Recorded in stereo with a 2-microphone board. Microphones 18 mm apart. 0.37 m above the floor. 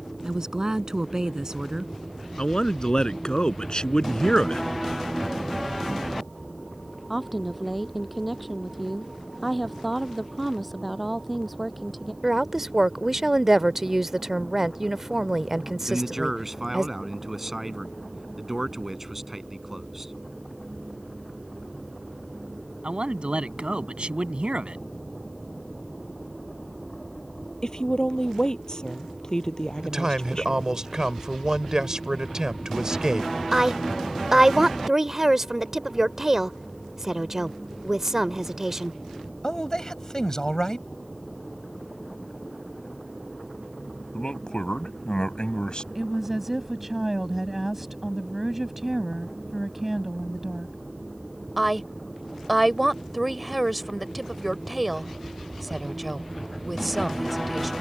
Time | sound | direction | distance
0.2 | a woman speaking | 30° right (ahead or behind) | ?
2.4 | a man speaking | 45° left (ahead or behind) | ?
7.1 | a woman speaking | centre (ahead or behind) | ?
12.2 | a woman speaking | 20° right (ahead or behind) | ?
15.9 | a man speaking | 15° right (ahead or behind) | ?
22.8 | a man speaking | 70° right (ahead or behind) | ?
27.6 | a woman speaking | 40° left (ahead or behind) | ?
29.8 | a man speaking | 35° right (ahead or behind) | ?
33.5 | a woman speaking | 25° right (ahead or behind) | ?
39.4 | a man speaking | 30° left (ahead or behind) | ?
44.1 | a man speaking | 50° left (ahead or behind) | ?
46.0 | a woman speaking | 10° right (ahead or behind) | ?
51.6 | a woman speaking | 5° right (ahead or behind) | ?